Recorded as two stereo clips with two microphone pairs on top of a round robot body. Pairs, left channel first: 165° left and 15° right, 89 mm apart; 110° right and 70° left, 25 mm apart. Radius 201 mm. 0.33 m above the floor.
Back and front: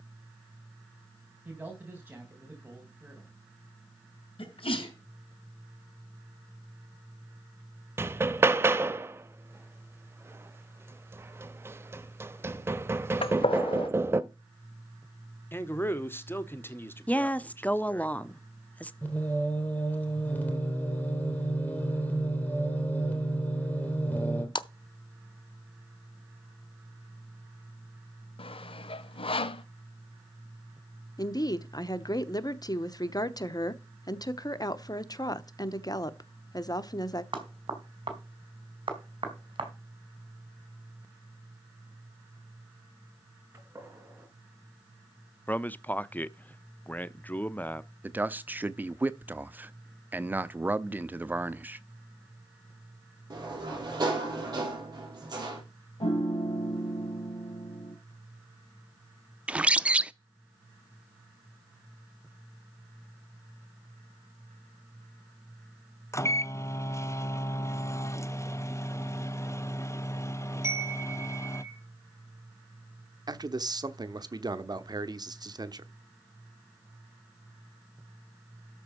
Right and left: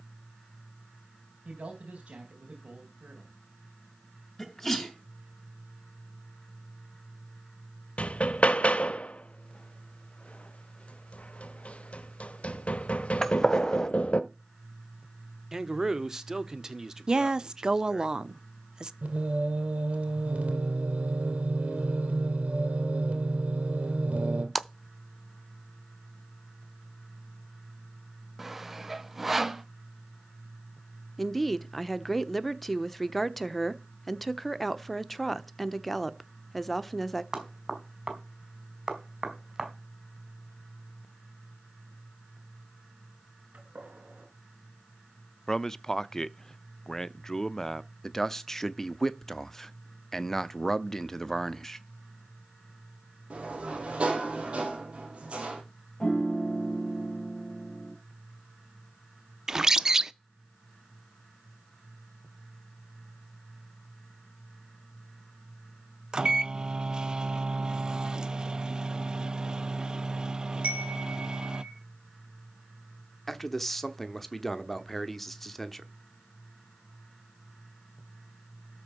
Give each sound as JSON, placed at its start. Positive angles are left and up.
{"t": 1.4, "sound": "a man speaking", "azimuth_deg": 55, "distance_m": 4.0}
{"t": 4.4, "sound": "a sneeze", "azimuth_deg": 170, "distance_m": 5.5}
{"t": 8.0, "sound": "hammering", "azimuth_deg": -75, "distance_m": 0.6}
{"t": 13.2, "sound": "a gunshot", "azimuth_deg": 180, "distance_m": 1.3}
{"t": 15.5, "sound": "a man speaking", "azimuth_deg": 120, "distance_m": 1.8}
{"t": 17.1, "sound": "a woman speaking", "azimuth_deg": 100, "distance_m": 1.0}
{"t": 19.0, "sound": "singing", "azimuth_deg": 95, "distance_m": 3.0}
{"t": 24.6, "sound": "a splash", "azimuth_deg": 160, "distance_m": 0.8}
{"t": 28.4, "sound": "sawing", "azimuth_deg": 150, "distance_m": 0.5}
{"t": 31.2, "sound": "a woman speaking", "azimuth_deg": 165, "distance_m": 1.3}
{"t": 37.3, "sound": "knocking", "azimuth_deg": 0, "distance_m": 3.0}
{"t": 43.5, "sound": "a gunshot", "azimuth_deg": 45, "distance_m": 4.5}
{"t": 45.5, "sound": "a man speaking", "azimuth_deg": -150, "distance_m": 0.9}
{"t": 48.0, "sound": "a man speaking", "azimuth_deg": -55, "distance_m": 1.0}
{"t": 53.3, "sound": "a sliding door", "azimuth_deg": 30, "distance_m": 5.0}
{"t": 56.0, "sound": "a piano", "azimuth_deg": -175, "distance_m": 5.0}
{"t": 59.5, "sound": "a bird", "azimuth_deg": 45, "distance_m": 0.8}
{"t": 66.1, "sound": "a microwave", "azimuth_deg": 120, "distance_m": 0.9}
{"t": 70.6, "sound": "a chime", "azimuth_deg": 45, "distance_m": 5.5}
{"t": 73.3, "sound": "a man speaking", "azimuth_deg": -35, "distance_m": 1.2}